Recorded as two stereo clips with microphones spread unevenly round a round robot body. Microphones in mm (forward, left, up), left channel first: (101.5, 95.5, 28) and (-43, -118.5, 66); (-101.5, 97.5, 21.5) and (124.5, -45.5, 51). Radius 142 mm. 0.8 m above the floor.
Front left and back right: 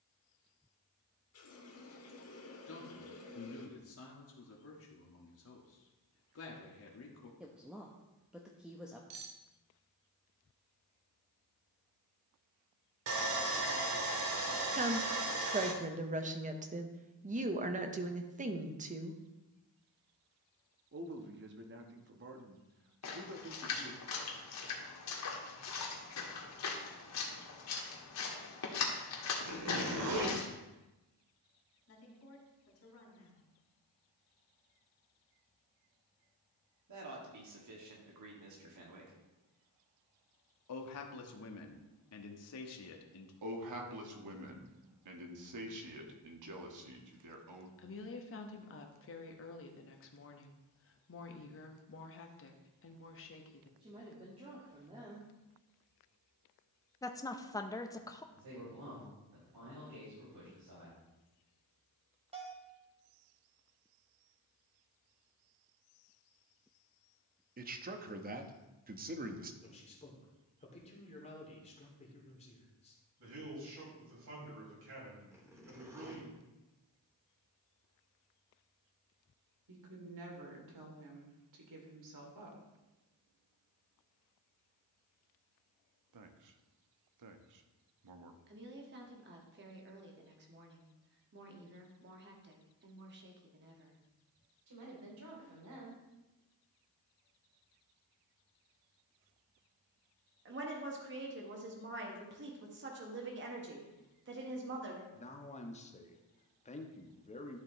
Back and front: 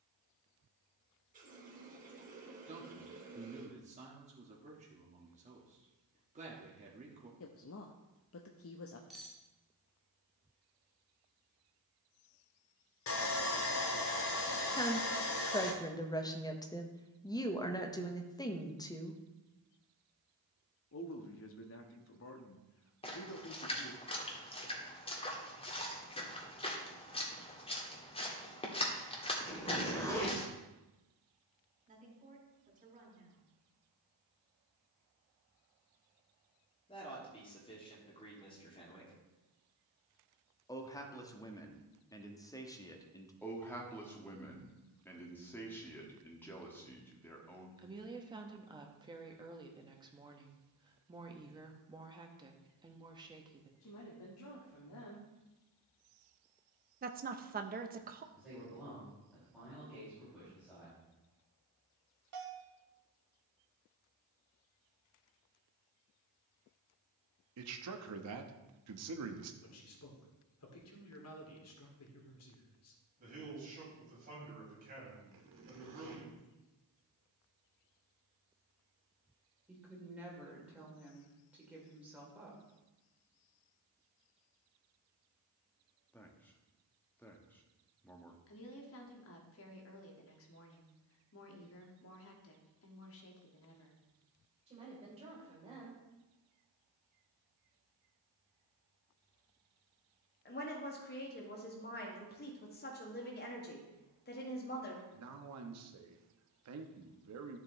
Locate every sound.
1.3 s a running tap: 30° left, 2 m
2.7 s a man speaking: 35° left, 1.5 m
7.4 s a woman speaking: 145° left, 0.7 m
9.1 s cutlery clinking: 125° right, 1.1 m
13.1 s sawing: 165° right, 1.2 m
14.7 s a woman speaking: 170° right, 0.9 m
20.9 s a man speaking: 175° right, 1.1 m
23.0 s a splash: 80° left, 1.7 m
29.4 s a zipper: 130° right, 1.8 m
31.9 s a woman speaking: 30° left, 3.5 m
36.9 s a man speaking: 145° right, 2 m
40.7 s a man speaking: 70° left, 1.1 m
43.4 s a man speaking: 130° right, 1.5 m
47.8 s a woman speaking: 45° left, 1.2 m
53.8 s a woman speaking: 165° left, 1.6 m
57.0 s a woman speaking: 5° left, 0.7 m
58.3 s a man speaking: 125° right, 5.5 m
62.3 s a bell: 55° right, 1.6 m
67.6 s a man speaking: 65° right, 1.0 m
69.6 s a man speaking: 120° left, 2 m
73.2 s a man speaking: 95° right, 5 m
75.3 s a zipper: 40° right, 3 m
79.7 s a woman speaking: 120° right, 3 m
86.1 s a man speaking: 130° right, 1.0 m
88.5 s a woman speaking: 175° right, 1.6 m
94.7 s a woman speaking: 105° right, 3 m
100.5 s a woman speaking: 170° right, 1.6 m
105.1 s a man speaking: 5° right, 1.1 m